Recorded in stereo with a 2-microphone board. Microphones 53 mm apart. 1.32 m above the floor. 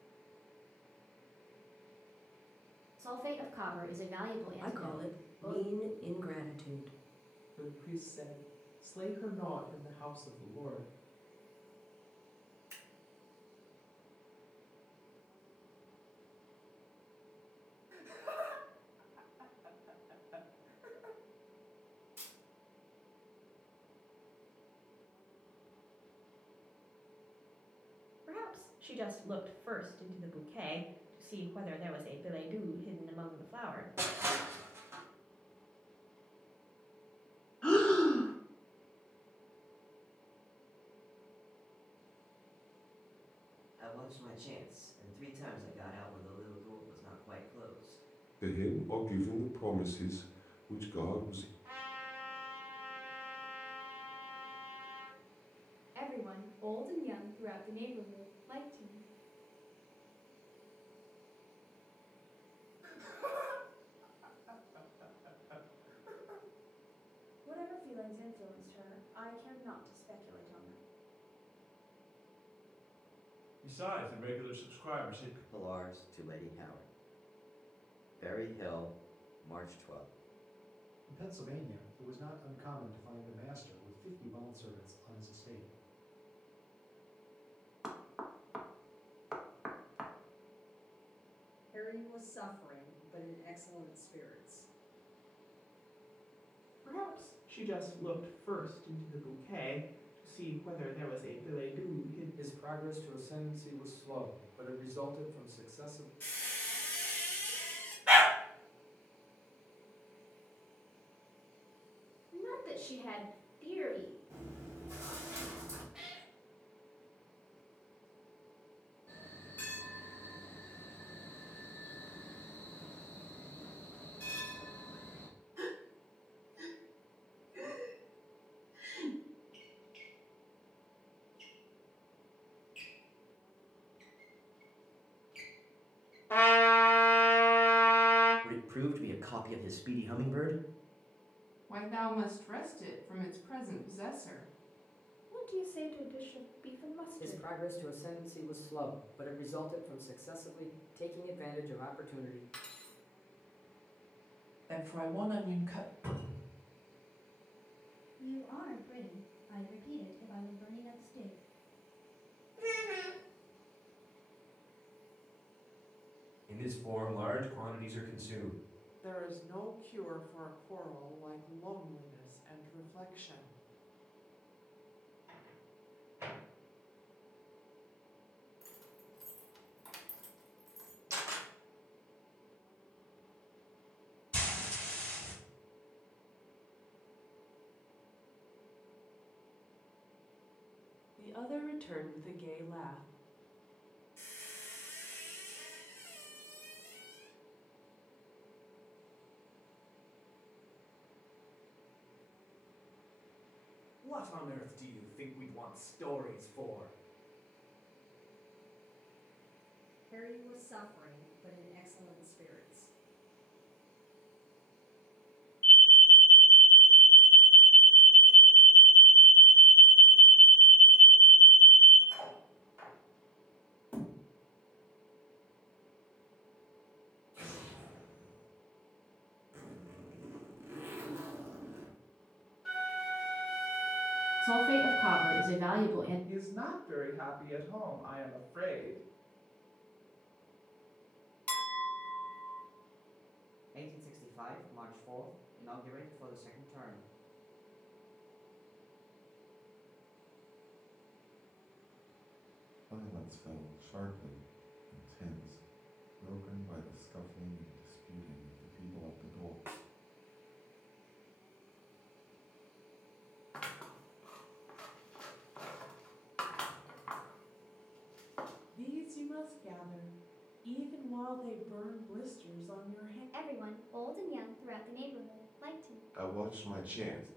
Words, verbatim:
Sulfate of copper is a valuable antidote. I call it mean ingratitude. For the priest said, slay her not in the house of the Lord. Perhaps she just looked first into the bouquet to see whether there was a billet doux hidden among the flowers. I watched my chance, and three times I got out when the little door was not quite closed. To him are given the promises which God was... Everyone, old and young throughout the neighborhood, liked him. Whatever feelings influenced her, I cared not to speculate on them. Besides, the regular subscribers hit Pillars to Lady Howard. Berry Hill, March twelfth. In Pennsylvania, it was not uncommon to find a master with fifty bond servants on his estate. Harry was suffering, but in excellent spirits. Perhaps she just looked first into the bouquet to see whether there was a billet doux hidden. His progress to ascendancy was slow, but it resulted from successive... Not that she had theory. Would it prove to be a copy of his Speedy Hummingbird? Why, thou must wrest it from its present possessor. What do you say to a dish of beef and mustard? His progress to ascendancy was slow, but it resulted from successively taking advantage of opportunity. Then fry one onion cut. You are pretty. I'd repeat it if I were burning at the stake. In this form, large quantities are consumed. There is no cure for a quarrel like loneliness and reflection. The other returned with a gay laugh. What on earth do you think we'd want stories for? Harry was suffering, but in excellent spirits. Sulfate of copper is a valuable and he is not very happy at home, I am afraid. eighteen sixty-five, March fourth, inaugurated for the second term. Silence fell sharply, intense, broken by the scuffling and disputing of the people at the door. These you must gather, even while they burn blisters on your hands. Everyone, old and young throughout the neighborhood, liked him. I watched my chance.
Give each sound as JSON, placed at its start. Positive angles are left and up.
{"t": 3.0, "sound": "a woman speaking", "side_deg": -75, "distance_m": 1.1}
{"t": 4.6, "sound": "a woman speaking", "side_deg": 5, "distance_m": 0.7}
{"t": 7.6, "sound": "a woman speaking", "side_deg": 30, "distance_m": 1.1}
{"t": 12.7, "sound": "scissors", "side_deg": -70, "distance_m": 1.4}
{"t": 17.9, "sound": "laughter", "side_deg": -50, "distance_m": 0.9}
{"t": 22.2, "sound": "a camera shutter", "side_deg": -50, "distance_m": 1.8}
{"t": 28.3, "sound": "a woman speaking", "side_deg": -25, "distance_m": 0.7}
{"t": 34.0, "sound": "crushing", "side_deg": -55, "distance_m": 0.7}
{"t": 37.6, "sound": "breathing", "side_deg": 20, "distance_m": 0.7}
{"t": 43.8, "sound": "a man speaking", "side_deg": -25, "distance_m": 0.8}
{"t": 48.4, "sound": "a man speaking", "side_deg": 60, "distance_m": 0.6}
{"t": 51.6, "sound": "a trumpet", "side_deg": -55, "distance_m": 1.7}
{"t": 56.0, "sound": "a woman speaking", "side_deg": -50, "distance_m": 0.8}
{"t": 62.8, "sound": "laughter", "side_deg": -80, "distance_m": 1.2}
{"t": 67.5, "sound": "a woman speaking", "side_deg": -60, "distance_m": 1.2}
{"t": 73.6, "sound": "a man speaking", "side_deg": -50, "distance_m": 1.0}
{"t": 75.5, "sound": "a man speaking", "side_deg": 75, "distance_m": 0.5}
{"t": 81.1, "sound": "a man speaking", "side_deg": -70, "distance_m": 1.4}
{"t": 87.8, "sound": "knocking", "side_deg": -10, "distance_m": 0.6}
{"t": 91.7, "sound": "a woman speaking", "side_deg": 70, "distance_m": 0.7}
{"t": 96.8, "sound": "a woman speaking", "side_deg": 40, "distance_m": 1.1}
{"t": 102.4, "sound": "a man speaking", "side_deg": -60, "distance_m": 1.0}
{"t": 106.2, "sound": "a squeak", "side_deg": 35, "distance_m": 1.1}
{"t": 108.1, "sound": "a dog barking", "side_deg": -20, "distance_m": 1.1}
{"t": 112.3, "sound": "a woman speaking", "side_deg": 20, "distance_m": 0.8}
{"t": 114.3, "sound": "chewing", "side_deg": -65, "distance_m": 1.1}
{"t": 115.9, "sound": "a cat meowing", "side_deg": -10, "distance_m": 0.6}
{"t": 119.1, "sound": "a bell", "side_deg": 35, "distance_m": 0.9}
{"t": 125.6, "sound": "a gasp", "side_deg": -55, "distance_m": 1.3}
{"t": 129.5, "sound": "a squeak", "side_deg": -10, "distance_m": 0.7}
{"t": 136.3, "sound": "a trumpet", "side_deg": 45, "distance_m": 0.6}
{"t": 138.4, "sound": "a man speaking", "side_deg": -65, "distance_m": 0.5}
{"t": 141.7, "sound": "a woman speaking", "side_deg": 25, "distance_m": 1.2}
{"t": 145.3, "sound": "a woman speaking", "side_deg": 35, "distance_m": 0.6}
{"t": 147.2, "sound": "a man speaking", "side_deg": 45, "distance_m": 0.7}
{"t": 152.5, "sound": "cutlery clinking", "side_deg": 15, "distance_m": 0.6}
{"t": 154.7, "sound": "a woman speaking", "side_deg": -70, "distance_m": 1.3}
{"t": 156.0, "sound": "a cupboard door", "side_deg": -50, "distance_m": 1.8}
{"t": 158.2, "sound": "a woman speaking", "side_deg": 70, "distance_m": 0.8}
{"t": 162.6, "sound": "a child speaking", "side_deg": -60, "distance_m": 1.2}
{"t": 166.5, "sound": "a man speaking", "side_deg": -65, "distance_m": 1.5}
{"t": 169.0, "sound": "a woman speaking", "side_deg": 30, "distance_m": 0.6}
{"t": 175.3, "sound": "a microwave", "side_deg": -60, "distance_m": 1.1}
{"t": 178.6, "sound": "keys jangling", "side_deg": 0, "distance_m": 0.6}
{"t": 181.1, "sound": "a camera shutter", "side_deg": -85, "distance_m": 1.0}
{"t": 184.3, "sound": "frying", "side_deg": 25, "distance_m": 1.2}
{"t": 191.2, "sound": "a woman speaking", "side_deg": 20, "distance_m": 0.6}
{"t": 194.2, "sound": "a squeak", "side_deg": 50, "distance_m": 0.7}
{"t": 204.0, "sound": "a man speaking", "side_deg": 45, "distance_m": 0.7}
{"t": 210.1, "sound": "a woman speaking", "side_deg": -25, "distance_m": 0.7}
{"t": 215.6, "sound": "an alarm", "side_deg": 45, "distance_m": 0.6}
{"t": 222.1, "sound": "cutlery clinking", "side_deg": -55, "distance_m": 1.7}
{"t": 223.9, "sound": "a thud", "side_deg": 30, "distance_m": 0.9}
{"t": 227.3, "sound": "an explosion", "side_deg": -40, "distance_m": 1.2}
{"t": 229.5, "sound": "a zipper", "side_deg": -50, "distance_m": 0.6}
{"t": 232.7, "sound": "a flute", "side_deg": -10, "distance_m": 1.0}
{"t": 234.4, "sound": "a woman speaking", "side_deg": -55, "distance_m": 1.7}
{"t": 236.3, "sound": "a woman speaking", "side_deg": -60, "distance_m": 1.6}
{"t": 241.5, "sound": "a clink", "side_deg": 25, "distance_m": 1.3}
{"t": 243.7, "sound": "a man speaking", "side_deg": -25, "distance_m": 0.6}
{"t": 252.9, "sound": "a man speaking", "side_deg": -35, "distance_m": 0.8}
{"t": 259.7, "sound": "a snare drum", "side_deg": -45, "distance_m": 0.6}
{"t": 263.5, "sound": "scissors", "side_deg": 20, "distance_m": 0.5}
{"t": 268.7, "sound": "a woman speaking", "side_deg": 0, "distance_m": 0.8}
{"t": 273.3, "sound": "a woman speaking", "side_deg": -55, "distance_m": 0.5}
{"t": 276.1, "sound": "a man speaking", "side_deg": -30, "distance_m": 0.8}